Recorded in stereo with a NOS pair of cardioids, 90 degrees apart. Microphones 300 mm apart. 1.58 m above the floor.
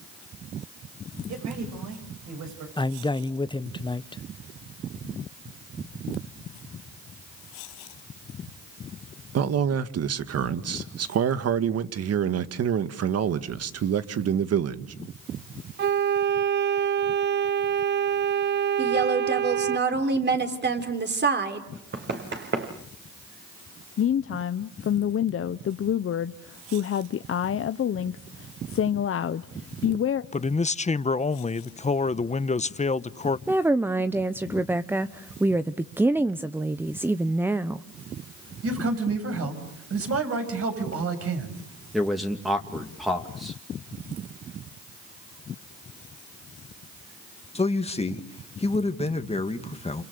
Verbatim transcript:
Get ready, boy, he whispered. I'm dining with him tonight. Not long after this occurrence, Squire Hardy went to hear an itinerant phrenologist who lectured in the village. The yellow devils not only menace them from the side. Meantime, from the window, the bluebird, who had the eye of a lynx, sang aloud, "Beware." But in this chamber only, the color of the windows failed to court. Never mind, answered Rebecca. We are the beginnings of ladies, even now. You've come to me for help, and it's my right to help you all I can. There was an awkward pause. So you see, he would have been a very profound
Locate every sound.
1.3 s a man speaking: 65° right, 9 m; by 2.7 s 70° right, 10.5 m
2.8 s a man speaking: 15° left, 1.2 m
9.3 s a man speaking: 55° right, 1.8 m
15.8 s a violin: 35° right, 0.5 m
18.8 s a woman speaking: 35° right, 4.5 m
21.7 s running footsteps: 40° right, 6 m
24.0 s a woman speaking: 45° left, 0.8 m
30.3 s a man speaking: 25° left, 1.0 m
33.5 s a woman speaking: 5° right, 0.9 m
38.6 s a man speaking: 50° right, 8 m
41.9 s a man speaking: straight ahead, 3 m
47.5 s a man speaking: 20° left, 2 m